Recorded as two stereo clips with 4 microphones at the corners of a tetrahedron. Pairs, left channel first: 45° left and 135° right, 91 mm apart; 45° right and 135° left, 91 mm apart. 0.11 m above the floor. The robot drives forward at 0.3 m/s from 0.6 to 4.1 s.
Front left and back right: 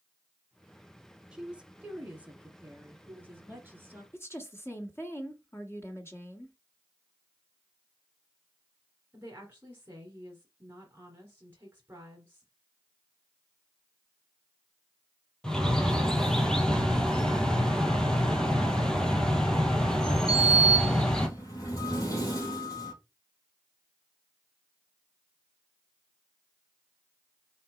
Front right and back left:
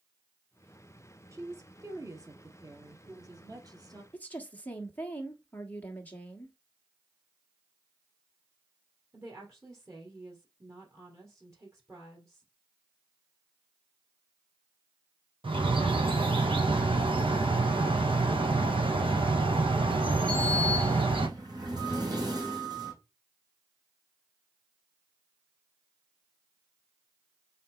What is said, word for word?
She was furious at the fairy, who was as much as stuck. It's just the same thing, argued Emma Jane. They actually say he is not honest and takes bribes.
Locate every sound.
1.3 s a woman speaking: 150° left, 1.4 m; by 4.0 s 165° left, 1.9 m
4.1 s a woman speaking: 10° left, 1.5 m
9.1 s a woman speaking: 170° left, 2 m
15.4 s a bird: 125° left, 1.2 m
20.3 s a sliding door: 95° left, 2.5 m